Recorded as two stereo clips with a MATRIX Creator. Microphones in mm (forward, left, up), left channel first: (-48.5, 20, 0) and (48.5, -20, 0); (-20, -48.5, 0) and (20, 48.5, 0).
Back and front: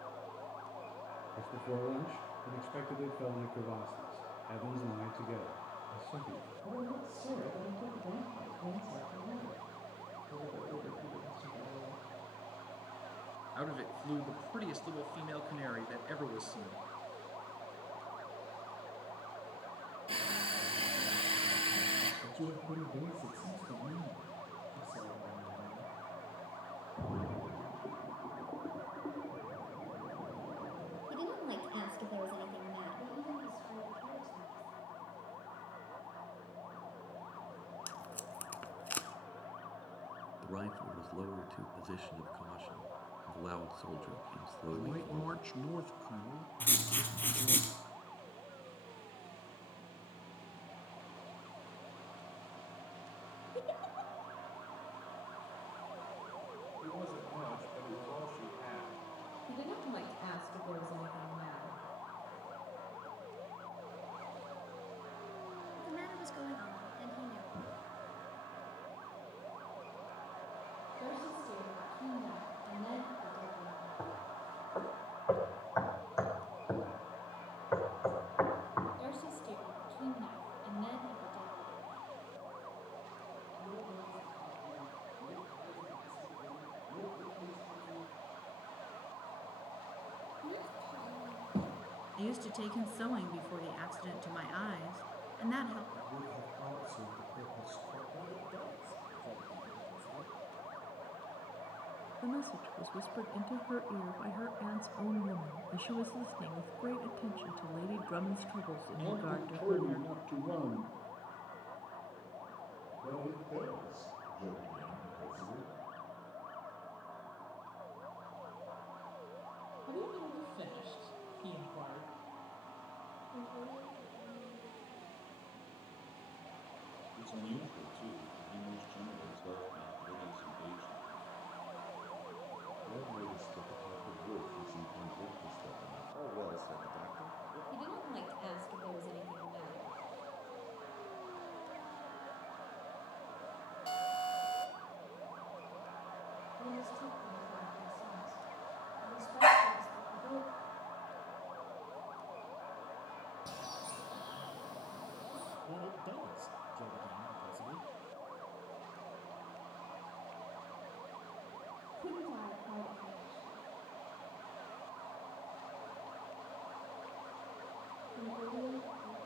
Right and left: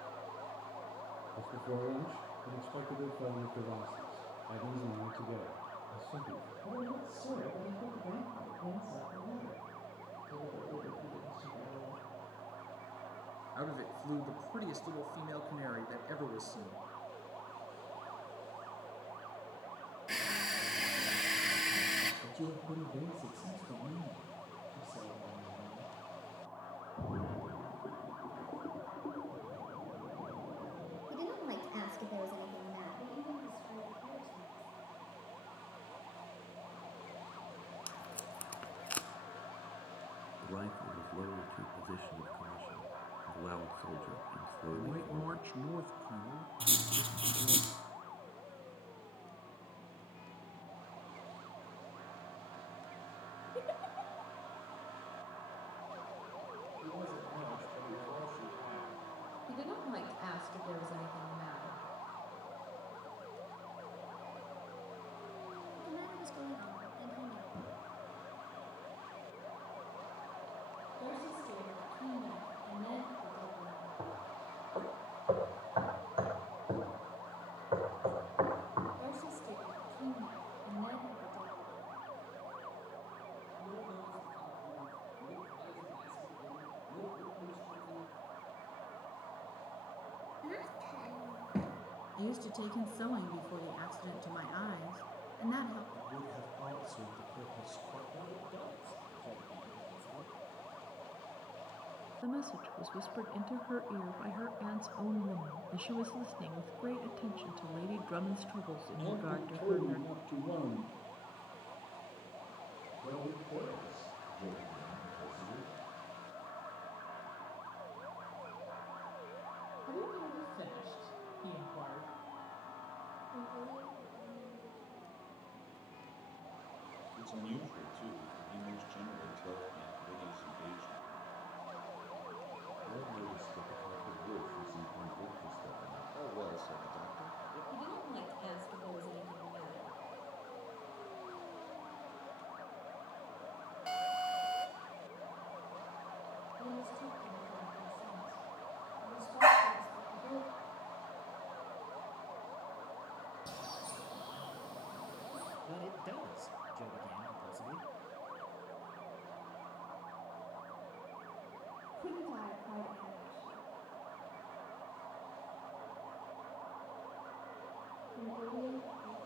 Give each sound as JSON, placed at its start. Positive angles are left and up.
{"t": 1.4, "sound": "a man speaking", "azimuth_deg": 80, "distance_m": 2.0}
{"t": 6.6, "sound": "a woman speaking", "azimuth_deg": -85, "distance_m": 5.5}
{"t": 13.6, "sound": "a man speaking", "azimuth_deg": 55, "distance_m": 1.6}
{"t": 20.1, "sound": "crushing", "azimuth_deg": -20, "distance_m": 2.0}
{"t": 22.2, "sound": "a man speaking", "azimuth_deg": -20, "distance_m": 3.5}
{"t": 27.0, "sound": "a splash", "azimuth_deg": -130, "distance_m": 2.5}
{"t": 31.1, "sound": "a woman speaking", "azimuth_deg": 15, "distance_m": 3.5}
{"t": 33.0, "sound": "a woman speaking", "azimuth_deg": -155, "distance_m": 7.5}
{"t": 37.9, "sound": "tape being pulled", "azimuth_deg": -160, "distance_m": 0.5}
{"t": 40.4, "sound": "a man speaking", "azimuth_deg": -100, "distance_m": 1.4}
{"t": 44.7, "sound": "a man speaking", "azimuth_deg": 90, "distance_m": 1.1}
{"t": 46.6, "sound": "writing", "azimuth_deg": 90, "distance_m": 1.6}
{"t": 53.5, "sound": "a giggle", "azimuth_deg": 175, "distance_m": 1.5}
{"t": 56.8, "sound": "a man speaking", "azimuth_deg": 95, "distance_m": 6.0}
{"t": 59.5, "sound": "a woman speaking", "azimuth_deg": 155, "distance_m": 5.5}
{"t": 65.8, "sound": "a woman speaking", "azimuth_deg": 70, "distance_m": 1.8}
{"t": 67.5, "sound": "an explosion", "azimuth_deg": -85, "distance_m": 8.5}
{"t": 71.0, "sound": "a woman speaking", "azimuth_deg": -125, "distance_m": 5.5}
{"t": 74.0, "sound": "knocking", "azimuth_deg": 100, "distance_m": 6.5}
{"t": 79.0, "sound": "a woman speaking", "azimuth_deg": 125, "distance_m": 4.0}
{"t": 83.6, "sound": "a man speaking", "azimuth_deg": -90, "distance_m": 5.0}
{"t": 90.4, "sound": "a child speaking", "azimuth_deg": -20, "distance_m": 1.9}
{"t": 92.2, "sound": "a woman speaking", "azimuth_deg": -115, "distance_m": 1.6}
{"t": 95.9, "sound": "a man speaking", "azimuth_deg": -20, "distance_m": 5.0}
{"t": 98.1, "sound": "a man speaking", "azimuth_deg": -135, "distance_m": 4.0}
{"t": 102.2, "sound": "a woman speaking", "azimuth_deg": 125, "distance_m": 1.1}
{"t": 109.0, "sound": "a man speaking", "azimuth_deg": -100, "distance_m": 3.0}
{"t": 113.0, "sound": "a man speaking", "azimuth_deg": -120, "distance_m": 7.0}
{"t": 119.9, "sound": "a woman speaking", "azimuth_deg": -60, "distance_m": 4.0}
{"t": 123.3, "sound": "a woman speaking", "azimuth_deg": 145, "distance_m": 5.0}
{"t": 127.2, "sound": "a man speaking", "azimuth_deg": 150, "distance_m": 4.0}
{"t": 132.9, "sound": "a man speaking", "azimuth_deg": 60, "distance_m": 3.0}
{"t": 136.1, "sound": "a man speaking", "azimuth_deg": -75, "distance_m": 2.0}
{"t": 137.7, "sound": "a woman speaking", "azimuth_deg": -110, "distance_m": 4.0}
{"t": 143.9, "sound": "an alarm", "azimuth_deg": 145, "distance_m": 1.6}
{"t": 146.6, "sound": "a woman speaking", "azimuth_deg": -145, "distance_m": 6.5}
{"t": 149.4, "sound": "a dog barking", "azimuth_deg": 125, "distance_m": 4.5}
{"t": 153.5, "sound": "a bird", "azimuth_deg": -70, "distance_m": 4.5}
{"t": 155.7, "sound": "a man speaking", "azimuth_deg": -20, "distance_m": 2.0}
{"t": 162.0, "sound": "a woman speaking", "azimuth_deg": 0, "distance_m": 3.0}
{"t": 168.2, "sound": "a woman speaking", "azimuth_deg": -55, "distance_m": 3.5}